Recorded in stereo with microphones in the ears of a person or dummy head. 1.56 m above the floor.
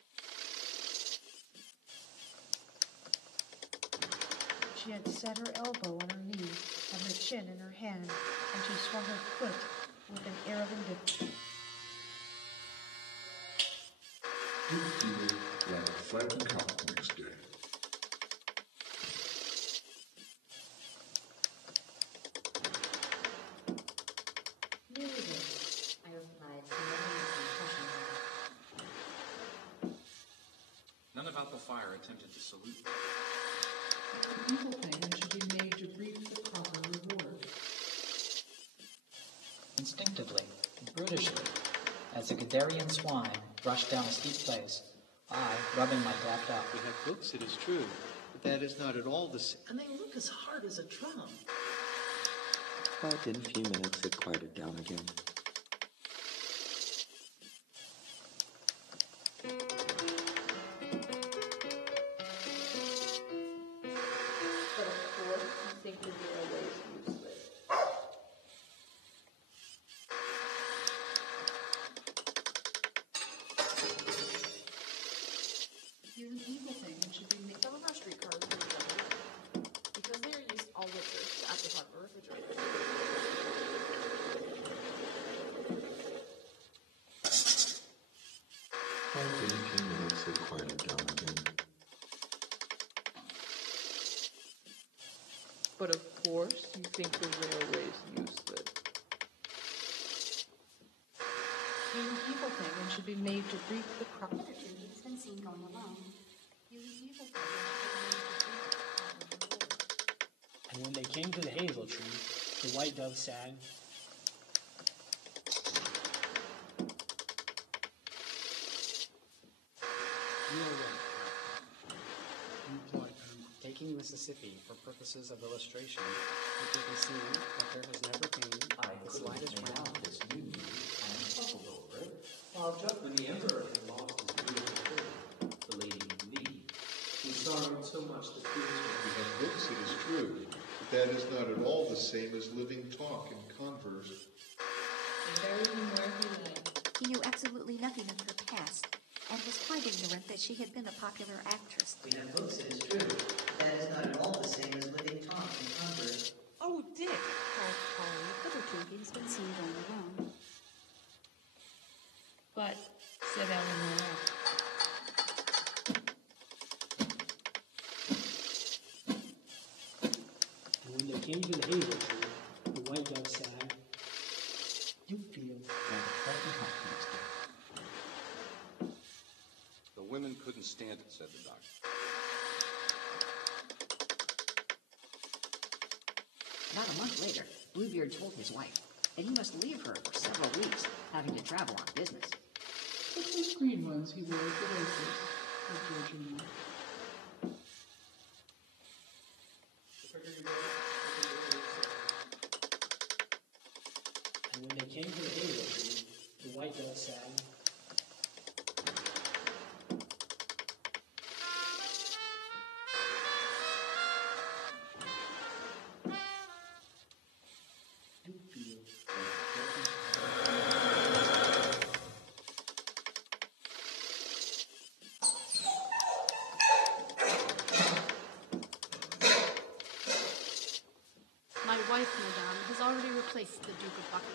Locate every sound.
4.8 s a woman speaking: 10° left (ahead or behind), 1.5 m
11.1 s a buzzer: 50° right (ahead or behind), 4.5 m
14.7 s a man speaking: 75° right (ahead or behind), 4.5 m
18.9 s a bicycle bell: 10° right (ahead or behind), 4 m
24.9 s a woman speaking: 10° left (ahead or behind), 5 m
31.1 s a man speaking: 80° right, 2.0 m
34.1 s a woman speaking: 80° right, 3 m
39.8 s a man speaking: 20° right (ahead or behind), 2 m
46.7 s a man speaking: 45° left (ahead or behind), 0.8 m
49.7 s a woman speaking: 80° right, 1.8 m
53.0 s a man speaking: 5° left (ahead or behind), 0.8 m
59.4 s a piano: 50° left (ahead or behind), 0.6 m
64.8 s a woman speaking: 10° left (ahead or behind), 9 m
67.7 s a dog barking: 10° right (ahead or behind), 3 m
73.1 s breaking glass: 60° right (ahead or behind), 2.0 m
76.2 s a woman speaking: 50° right (ahead or behind), 4 m
77.6 s a woman speaking: 65° left (ahead or behind), 1.1 m
82.3 s boiling: 35° right (ahead or behind), 1.6 m
87.2 s writing: 75° right (ahead or behind), 2 m
89.1 s a man speaking: 5° left (ahead or behind), 3.5 m
93.1 s a splash: 20° right (ahead or behind), 9 m
95.8 s a woman speaking: 10° right (ahead or behind), 0.5 m
101.9 s a woman speaking: 5° right (ahead or behind), 1.4 m
104.4 s a woman speaking: centre (ahead or behind), 4 m
106.7 s a woman speaking: centre (ahead or behind), 1.7 m
110.7 s a man speaking: 5° right (ahead or behind), 0.9 m
115.5 s tape being pulled: 45° right (ahead or behind), 1.8 m
120.5 s a man speaking: 70° left (ahead or behind), 1.1 m
123.6 s a man speaking: 40° right (ahead or behind), 1.0 m
128.8 s a man speaking: 25° right (ahead or behind), 7 m
133.0 s a man speaking: 30° right (ahead or behind), 6 m
139.0 s a man speaking: 50° right (ahead or behind), 5.5 m
145.2 s a woman speaking: 55° left (ahead or behind), 1.6 m
147.0 s a woman speaking: 60° right (ahead or behind), 0.6 m
152.0 s a man speaking: 65° right (ahead or behind), 9.5 m
156.6 s a woman speaking: 50° right (ahead or behind), 0.8 m
158.4 s a woman speaking: 45° left (ahead or behind), 0.7 m
162.6 s a woman speaking: 45° left (ahead or behind), 1.1 m
164.3 s a rattle: 40° left (ahead or behind), 2.5 m
165.9 s a whoosh: 15° right (ahead or behind), 0.6 m
170.8 s a man speaking: 25° right (ahead or behind), 3.5 m
175.1 s a man speaking: 45° right (ahead or behind), 1.6 m
180.0 s a man speaking: 55° right (ahead or behind), 0.7 m
186.7 s a man speaking: 70° left (ahead or behind), 0.6 m
193.1 s a woman speaking: 30° right (ahead or behind), 3 m
200.0 s a man speaking: 90° right, 6 m
204.5 s a man speaking: 30° right (ahead or behind), 7 m
211.4 s a trumpet: 65° right (ahead or behind), 0.7 m
218.2 s a man speaking: centre (ahead or behind), 5.5 m
220.0 s breathing: 75° left (ahead or behind), 2 m
225.2 s a dog barking: 45° right (ahead or behind), 6 m
231.6 s a woman speaking: 60° right (ahead or behind), 0.7 m